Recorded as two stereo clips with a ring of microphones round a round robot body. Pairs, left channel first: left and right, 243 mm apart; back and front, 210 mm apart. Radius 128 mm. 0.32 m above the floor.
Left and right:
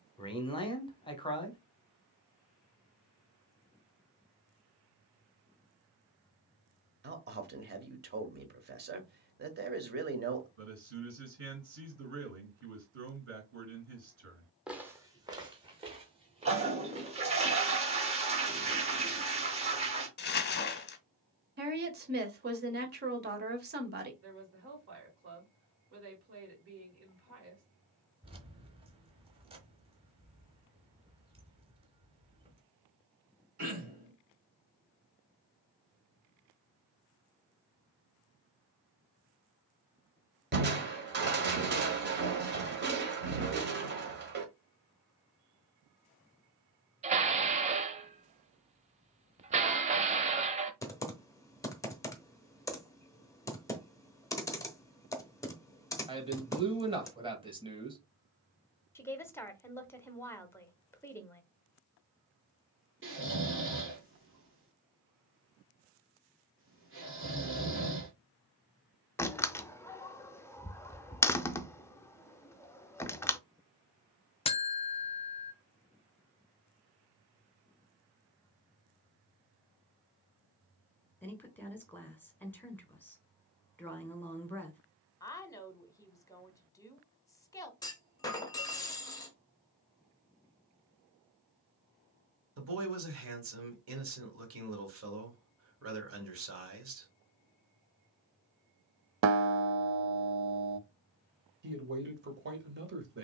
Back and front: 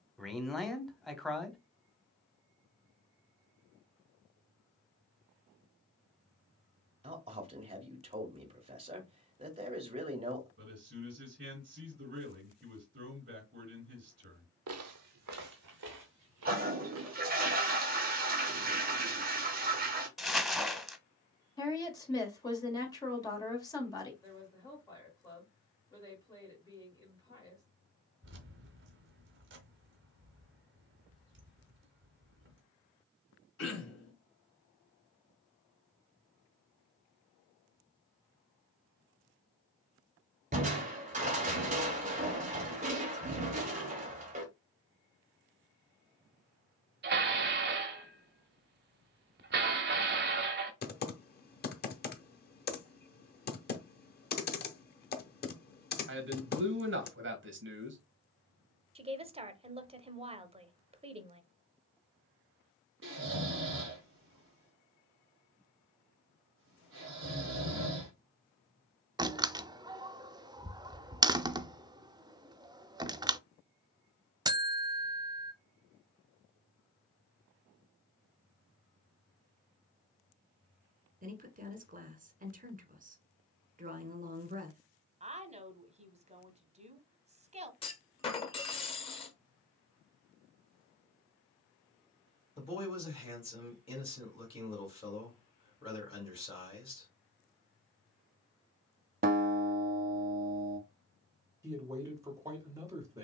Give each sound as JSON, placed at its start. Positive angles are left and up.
{"t": 0.2, "sound": "a man speaking", "azimuth_deg": 90, "distance_m": 1.2}
{"t": 7.0, "sound": "a man speaking", "azimuth_deg": -55, "distance_m": 1.3}
{"t": 10.6, "sound": "a man speaking", "azimuth_deg": -50, "distance_m": 3.5}
{"t": 14.7, "sound": "footsteps", "azimuth_deg": -5, "distance_m": 0.5}
{"t": 16.4, "sound": "a toilet flushing", "azimuth_deg": -30, "distance_m": 1.6}
{"t": 20.2, "sound": "crumpling", "azimuth_deg": 90, "distance_m": 0.8}
{"t": 21.6, "sound": "a woman speaking", "azimuth_deg": -115, "distance_m": 1.3}
{"t": 24.2, "sound": "a woman speaking", "azimuth_deg": -110, "distance_m": 2.0}
{"t": 28.2, "sound": "keys jangling", "azimuth_deg": -25, "distance_m": 1.3}
{"t": 33.6, "sound": "throat clearing", "azimuth_deg": -145, "distance_m": 2.0}
{"t": 40.5, "sound": "crushing", "azimuth_deg": -50, "distance_m": 1.7}
{"t": 47.0, "sound": "dishes clattering", "azimuth_deg": -30, "distance_m": 0.9}
{"t": 50.8, "sound": "typing on a keyboard", "azimuth_deg": 165, "distance_m": 1.0}
{"t": 56.1, "sound": "a man speaking", "azimuth_deg": -25, "distance_m": 2.5}
{"t": 59.0, "sound": "a woman speaking", "azimuth_deg": 20, "distance_m": 1.0}
{"t": 63.0, "sound": "snoring", "azimuth_deg": -45, "distance_m": 2.5}
{"t": 69.2, "sound": "a door slam", "azimuth_deg": 30, "distance_m": 0.5}
{"t": 74.5, "sound": "a buzzer", "azimuth_deg": 50, "distance_m": 0.9}
{"t": 81.2, "sound": "a woman speaking", "azimuth_deg": 15, "distance_m": 1.6}
{"t": 85.2, "sound": "a woman speaking", "azimuth_deg": 25, "distance_m": 1.1}
{"t": 87.8, "sound": "a clunk", "azimuth_deg": 150, "distance_m": 1.1}
{"t": 92.6, "sound": "a man speaking", "azimuth_deg": -115, "distance_m": 2.0}
{"t": 99.2, "sound": "a guitar", "azimuth_deg": -55, "distance_m": 0.7}
{"t": 101.6, "sound": "a man speaking", "azimuth_deg": -70, "distance_m": 1.9}